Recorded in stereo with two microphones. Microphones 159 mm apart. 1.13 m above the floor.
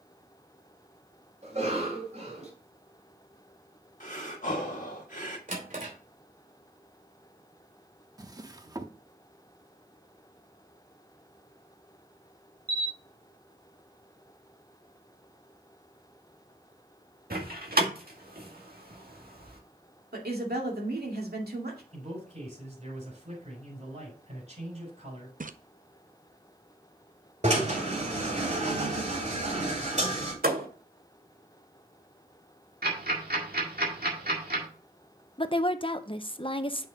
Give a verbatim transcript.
But Isabella, the meeting has been too much. In both cases, there was a flickering in the light and a change of color. But they were doubtless lying asleep.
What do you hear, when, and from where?
1.4 s a cough: 45° right (ahead or behind), 5 m
4.0 s breathing: 50° left (ahead or behind), 1.7 m
5.5 s a drawer: 55° right (ahead or behind), 2.5 m
8.2 s a drawer: 25° right (ahead or behind), 0.6 m
12.7 s a camera shutter: 75° right (ahead or behind), 4 m
17.3 s a door slam: 75° right (ahead or behind), 1.8 m
20.1 s a woman speaking: 80° right, 2 m
21.9 s a man speaking: 45° right (ahead or behind), 5.5 m
25.4 s a splash: 60° right (ahead or behind), 0.5 m
27.4 s a drill: 50° right (ahead or behind), 5 m
30.4 s a thud: 70° right (ahead or behind), 1.8 m
32.8 s ticking: 75° right (ahead or behind), 2 m
35.4 s a woman speaking: 35° left (ahead or behind), 0.7 m